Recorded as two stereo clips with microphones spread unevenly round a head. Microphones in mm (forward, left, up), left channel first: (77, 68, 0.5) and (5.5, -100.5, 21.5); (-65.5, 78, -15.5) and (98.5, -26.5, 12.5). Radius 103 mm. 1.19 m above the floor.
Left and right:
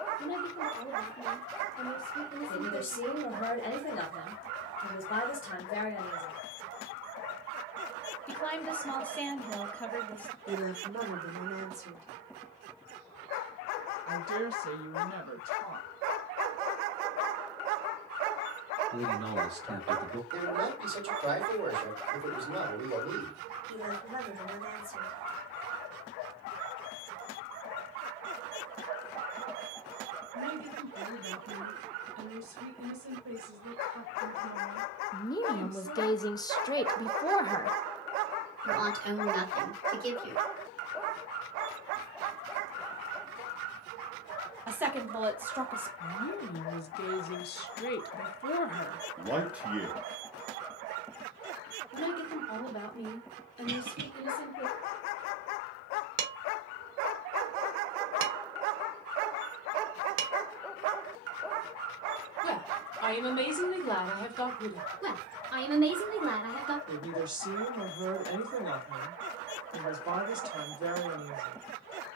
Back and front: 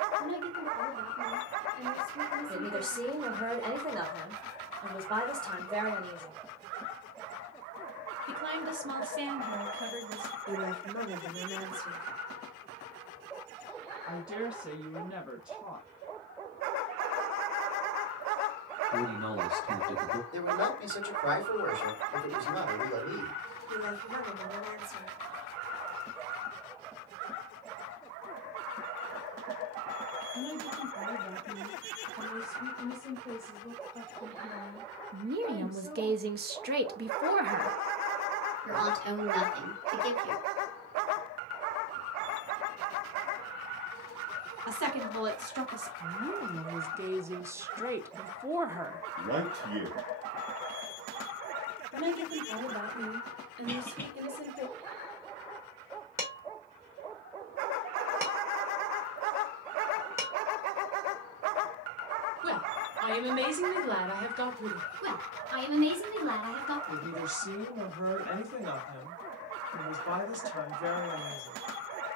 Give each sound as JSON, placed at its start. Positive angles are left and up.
{"t": 0.2, "sound": "a woman speaking", "azimuth_deg": 0, "distance_m": 1.9}
{"t": 2.5, "sound": "a woman speaking", "azimuth_deg": 40, "distance_m": 1.1}
{"t": 8.3, "sound": "a woman speaking", "azimuth_deg": -10, "distance_m": 1.0}
{"t": 10.5, "sound": "a woman speaking", "azimuth_deg": -60, "distance_m": 2.0}
{"t": 14.1, "sound": "a woman speaking", "azimuth_deg": -120, "distance_m": 1.2}
{"t": 18.9, "sound": "a man speaking", "azimuth_deg": -80, "distance_m": 1.9}
{"t": 20.3, "sound": "a man speaking", "azimuth_deg": -55, "distance_m": 3.0}
{"t": 23.7, "sound": "a woman speaking", "azimuth_deg": -55, "distance_m": 3.0}
{"t": 30.3, "sound": "a woman speaking", "azimuth_deg": -105, "distance_m": 1.2}
{"t": 35.1, "sound": "a woman speaking", "azimuth_deg": 5, "distance_m": 0.7}
{"t": 38.6, "sound": "a woman speaking", "azimuth_deg": -70, "distance_m": 3.0}
{"t": 44.7, "sound": "a woman speaking", "azimuth_deg": -30, "distance_m": 1.1}
{"t": 46.0, "sound": "a woman speaking", "azimuth_deg": 45, "distance_m": 0.6}
{"t": 49.2, "sound": "a man speaking", "azimuth_deg": -25, "distance_m": 0.7}
{"t": 51.9, "sound": "a woman speaking", "azimuth_deg": 5, "distance_m": 1.7}
{"t": 53.7, "sound": "a cough", "azimuth_deg": -140, "distance_m": 0.9}
{"t": 56.2, "sound": "dishes clattering", "azimuth_deg": -110, "distance_m": 0.8}
{"t": 62.4, "sound": "a woman speaking", "azimuth_deg": 0, "distance_m": 1.9}
{"t": 65.0, "sound": "a woman speaking", "azimuth_deg": -50, "distance_m": 2.5}
{"t": 66.9, "sound": "a woman speaking", "azimuth_deg": -50, "distance_m": 2.5}